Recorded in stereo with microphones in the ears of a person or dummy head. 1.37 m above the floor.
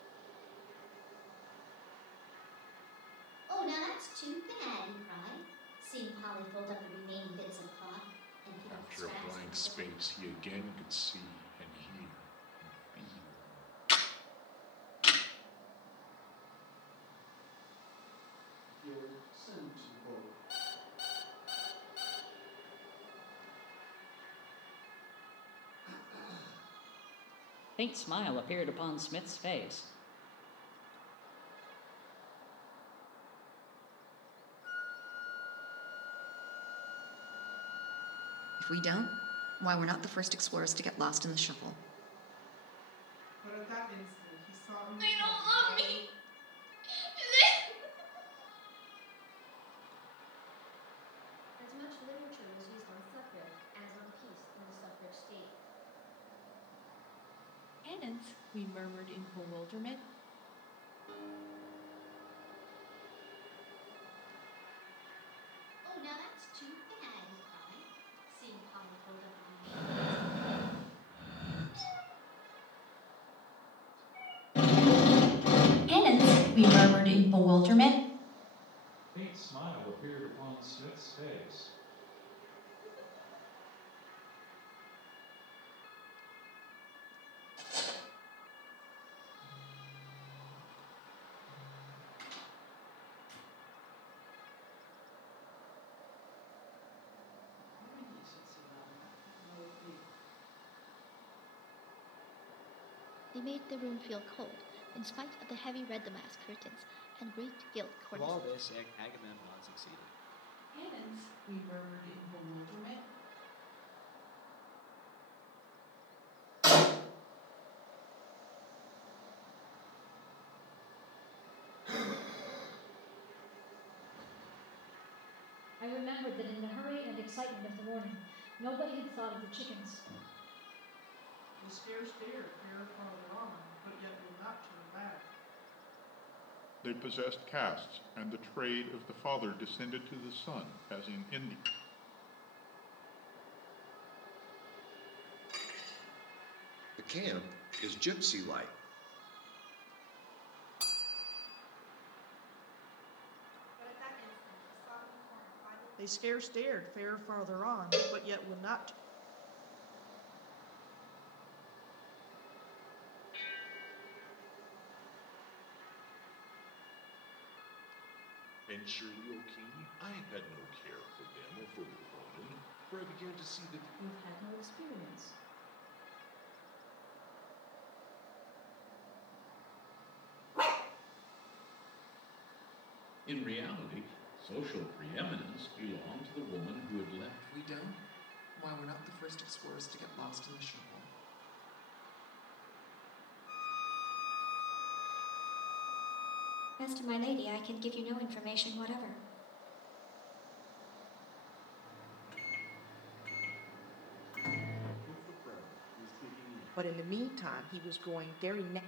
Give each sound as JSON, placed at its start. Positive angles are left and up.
{"t": 3.5, "sound": "a woman speaking", "side_deg": -70, "distance_m": 5.5}
{"t": 8.7, "sound": "a man speaking", "side_deg": 0, "distance_m": 1.6}
{"t": 13.9, "sound": "a camera shutter", "side_deg": 25, "distance_m": 1.1}
{"t": 18.7, "sound": "a man speaking", "side_deg": -80, "distance_m": 5.0}
{"t": 20.5, "sound": "an alarm clock", "side_deg": 60, "distance_m": 0.8}
{"t": 25.9, "sound": "throat clearing", "side_deg": -65, "distance_m": 6.5}
{"t": 27.8, "sound": "a man speaking", "side_deg": 30, "distance_m": 0.7}
{"t": 34.6, "sound": "a flute", "side_deg": 50, "distance_m": 1.5}
{"t": 38.6, "sound": "a woman speaking", "side_deg": -65, "distance_m": 0.7}
{"t": 43.4, "sound": "a woman speaking", "side_deg": -85, "distance_m": 7.5}
{"t": 45.0, "sound": "crying", "side_deg": -40, "distance_m": 2.5}
{"t": 47.7, "sound": "a giggle", "side_deg": -40, "distance_m": 3.0}
{"t": 51.6, "sound": "a woman speaking", "side_deg": -80, "distance_m": 3.0}
{"t": 57.8, "sound": "a woman speaking", "side_deg": 5, "distance_m": 1.3}
{"t": 61.1, "sound": "a guitar", "side_deg": -50, "distance_m": 2.5}
{"t": 65.8, "sound": "a woman speaking", "side_deg": -55, "distance_m": 8.0}
{"t": 69.6, "sound": "breathing", "side_deg": -15, "distance_m": 8.0}
{"t": 71.7, "sound": "a cat meowing", "side_deg": -80, "distance_m": 8.0}
{"t": 74.5, "sound": "a drill", "side_deg": 35, "distance_m": 1.4}
{"t": 75.9, "sound": "a woman speaking", "side_deg": 0, "distance_m": 4.5}
{"t": 79.1, "sound": "a man speaking", "side_deg": -40, "distance_m": 3.0}
{"t": 82.8, "sound": "a giggle", "side_deg": -30, "distance_m": 7.5}
{"t": 87.6, "sound": "cutlery clinking", "side_deg": -40, "distance_m": 2.5}
{"t": 89.2, "sound": "a phone buzzing", "side_deg": 40, "distance_m": 2.0}
{"t": 92.2, "sound": "a cupboard door", "side_deg": -60, "distance_m": 7.0}
{"t": 97.8, "sound": "a man speaking", "side_deg": -85, "distance_m": 8.0}
{"t": 103.3, "sound": "a woman speaking", "side_deg": 5, "distance_m": 0.6}
{"t": 108.1, "sound": "a man speaking", "side_deg": 65, "distance_m": 0.8}
{"t": 110.7, "sound": "a woman speaking", "side_deg": -20, "distance_m": 7.5}
{"t": 116.6, "sound": "a door slam", "side_deg": -20, "distance_m": 6.0}
{"t": 121.8, "sound": "breathing", "side_deg": -35, "distance_m": 1.2}
{"t": 125.8, "sound": "a woman speaking", "side_deg": -45, "distance_m": 2.0}
{"t": 130.1, "sound": "knocking", "side_deg": -65, "distance_m": 5.5}
{"t": 131.6, "sound": "a woman speaking", "side_deg": -80, "distance_m": 7.5}
{"t": 136.8, "sound": "a man speaking", "side_deg": 10, "distance_m": 0.9}
{"t": 141.7, "sound": "a piano", "side_deg": 70, "distance_m": 0.8}
{"t": 145.5, "sound": "cutlery clinking", "side_deg": -80, "distance_m": 3.5}
{"t": 147.0, "sound": "a man speaking", "side_deg": -50, "distance_m": 0.9}
{"t": 150.8, "sound": "a bell", "side_deg": -10, "distance_m": 3.0}
{"t": 153.8, "sound": "a woman speaking", "side_deg": -60, "distance_m": 5.5}
{"t": 156.0, "sound": "a woman speaking", "side_deg": -70, "distance_m": 0.6}
{"t": 157.9, "sound": "a cowbell", "side_deg": -10, "distance_m": 1.5}
{"t": 163.3, "sound": "a bell", "side_deg": 25, "distance_m": 1.0}
{"t": 168.7, "sound": "a man speaking", "side_deg": 5, "distance_m": 1.5}
{"t": 174.0, "sound": "a woman speaking", "side_deg": -85, "distance_m": 3.0}
{"t": 180.6, "sound": "a dog barking", "side_deg": -10, "distance_m": 1.7}
{"t": 183.3, "sound": "a man speaking", "side_deg": 0, "distance_m": 5.0}
{"t": 187.4, "sound": "a woman speaking", "side_deg": 70, "distance_m": 1.5}
{"t": 193.5, "sound": "a violin", "side_deg": 30, "distance_m": 1.5}
{"t": 196.8, "sound": "a woman speaking", "side_deg": 30, "distance_m": 1.6}
{"t": 201.8, "sound": "a microwave", "side_deg": 5, "distance_m": 1.6}
{"t": 205.0, "sound": "a man speaking", "side_deg": 15, "distance_m": 1.9}
{"t": 206.8, "sound": "a woman speaking", "side_deg": -15, "distance_m": 0.7}